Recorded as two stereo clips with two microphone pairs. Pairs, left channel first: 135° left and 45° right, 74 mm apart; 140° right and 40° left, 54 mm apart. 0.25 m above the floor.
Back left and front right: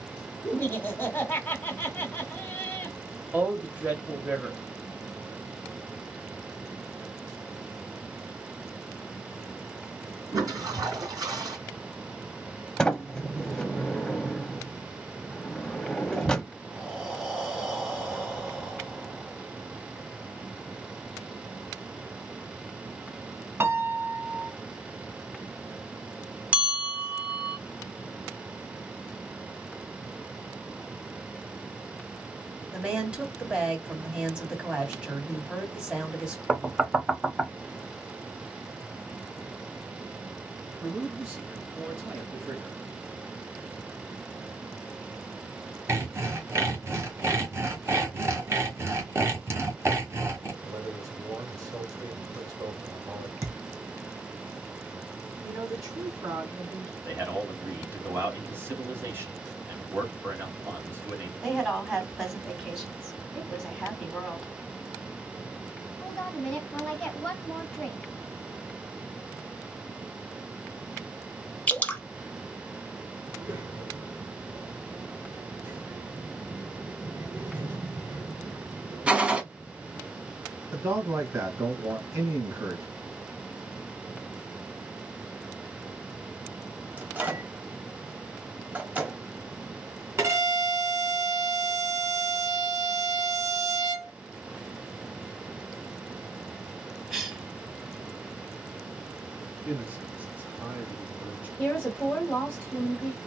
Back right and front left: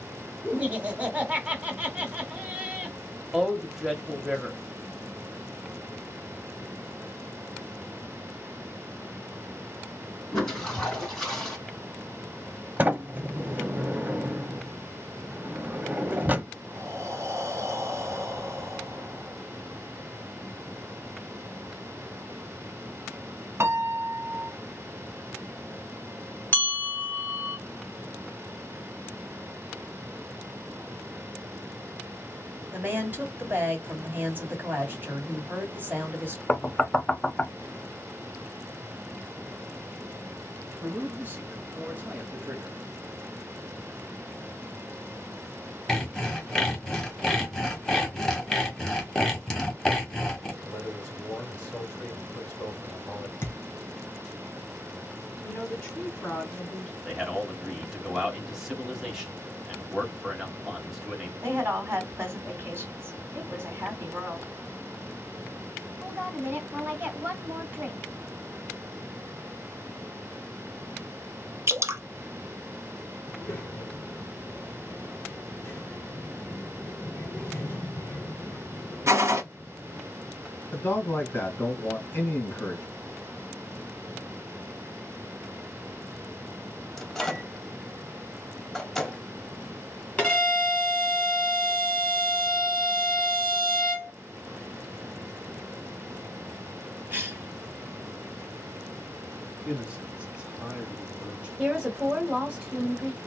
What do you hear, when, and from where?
0.4 s laughter: 90° left, 1.1 m
3.3 s a man speaking: 25° right, 1.1 m
10.3 s a toilet flushing: 60° right, 3 m
12.8 s a sliding door: 60° left, 0.6 m
16.7 s breathing: 35° left, 1.6 m
23.6 s a piano: 10° left, 0.5 m
26.5 s a bell: 100° right, 1.5 m
32.7 s a woman speaking: 25° left, 1.9 m
36.5 s knocking: 110° right, 0.6 m
40.8 s a man speaking: 20° left, 1.3 m
45.9 s sawing: 65° right, 1.4 m
50.6 s a man speaking: 85° right, 2.5 m
53.4 s a thud: 95° right, 2.0 m
55.4 s a woman speaking: 75° right, 2.5 m
57.0 s a man speaking: 35° right, 1.9 m
61.4 s a woman speaking: 30° left, 2 m
66.0 s a woman speaking: 60° left, 1.8 m
71.7 s dripping: 65° left, 0.6 m
73.3 s a child speaking: 100° right, 2.5 m
79.1 s a gunshot: 25° left, 0.8 m
80.7 s a man speaking: 90° right, 2 m
87.0 s a microwave: 70° right, 0.9 m
90.2 s a violin: 80° right, 1.8 m
97.1 s a cough: 35° left, 1.6 m
99.7 s a man speaking: straight ahead, 1.5 m
101.6 s a woman speaking: 90° left, 1.2 m